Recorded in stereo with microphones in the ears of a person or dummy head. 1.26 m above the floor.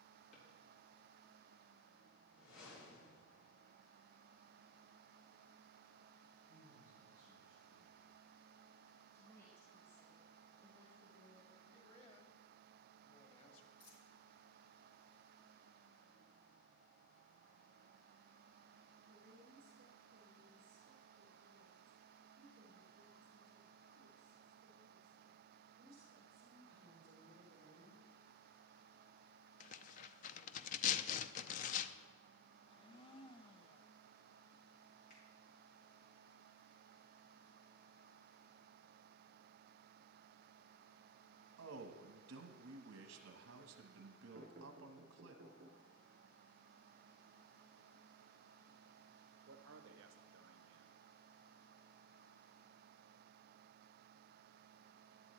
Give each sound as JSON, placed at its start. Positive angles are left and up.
{"t": 0.3, "sound": "a drawer", "side_deg": 75, "distance_m": 5.0}
{"t": 2.3, "sound": "a whoosh", "side_deg": 85, "distance_m": 6.5}
{"t": 6.5, "sound": "a man speaking", "side_deg": 35, "distance_m": 6.0}
{"t": 9.1, "sound": "a woman speaking", "side_deg": 15, "distance_m": 2.0}
{"t": 11.6, "sound": "a man speaking", "side_deg": 40, "distance_m": 2.5}
{"t": 13.8, "sound": "a dropped coin", "side_deg": 60, "distance_m": 3.0}
{"t": 19.1, "sound": "a woman speaking", "side_deg": -55, "distance_m": 4.5}
{"t": 25.8, "sound": "a woman speaking", "side_deg": -30, "distance_m": 5.5}
{"t": 29.6, "sound": "tearing paper", "side_deg": 50, "distance_m": 0.7}
{"t": 32.6, "sound": "a blender", "side_deg": 25, "distance_m": 0.5}
{"t": 35.1, "sound": "a finger snap", "side_deg": 40, "distance_m": 2.5}
{"t": 41.6, "sound": "a man speaking", "side_deg": -75, "distance_m": 1.3}
{"t": 44.4, "sound": "knocking", "side_deg": -55, "distance_m": 3.5}
{"t": 49.5, "sound": "a man speaking", "side_deg": -80, "distance_m": 0.8}